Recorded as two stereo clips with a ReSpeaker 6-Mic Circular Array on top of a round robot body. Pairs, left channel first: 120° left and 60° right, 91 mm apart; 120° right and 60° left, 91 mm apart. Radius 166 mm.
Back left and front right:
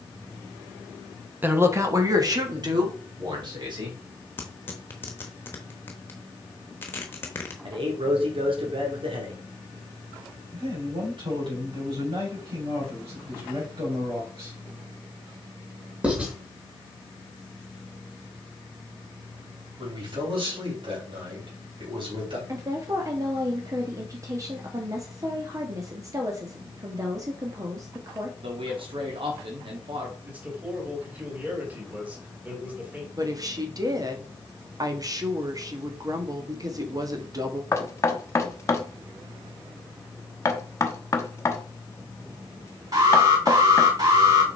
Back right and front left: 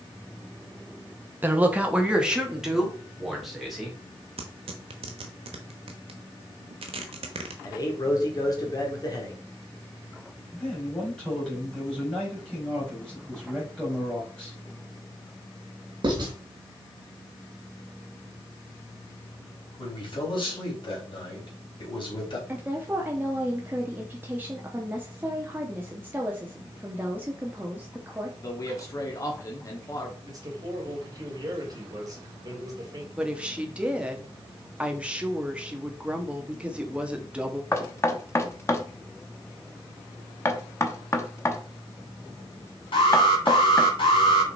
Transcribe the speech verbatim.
Better look out where you're shooting to, warned Stacy. At eight, Rosie goes to bed with a headache. Then one told him there was a knight of King Arthur's that was wrecked on the rocks. When we fell asleep that night, it was with the... And therefore I know I incur the imputation of unnecessary hardness and stoicism from those who composed the court. Though we have strayed often and far. Its deplorable peculiarity was that it was the faint... But if she did, I'm sure she would grumble because it wasn't double...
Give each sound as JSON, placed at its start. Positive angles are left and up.
{"t": 1.4, "sound": "a man speaking", "azimuth_deg": 0, "distance_m": 1.3}
{"t": 4.4, "sound": "tearing paper", "azimuth_deg": 50, "distance_m": 0.9}
{"t": 7.7, "sound": "a man speaking", "azimuth_deg": -75, "distance_m": 2.5}
{"t": 10.5, "sound": "a man speaking", "azimuth_deg": -35, "distance_m": 4.0}
{"t": 16.0, "sound": "writing", "azimuth_deg": 20, "distance_m": 2.5}
{"t": 19.8, "sound": "a man speaking", "azimuth_deg": -90, "distance_m": 4.0}
{"t": 22.5, "sound": "a woman speaking", "azimuth_deg": -10, "distance_m": 1.2}
{"t": 28.4, "sound": "a man speaking", "azimuth_deg": -70, "distance_m": 1.8}
{"t": 30.2, "sound": "a man speaking", "azimuth_deg": 15, "distance_m": 3.0}
{"t": 33.2, "sound": "a woman speaking", "azimuth_deg": -15, "distance_m": 1.5}
{"t": 37.7, "sound": "knocking", "azimuth_deg": 180, "distance_m": 1.0}
{"t": 42.9, "sound": "an alarm", "azimuth_deg": -105, "distance_m": 4.0}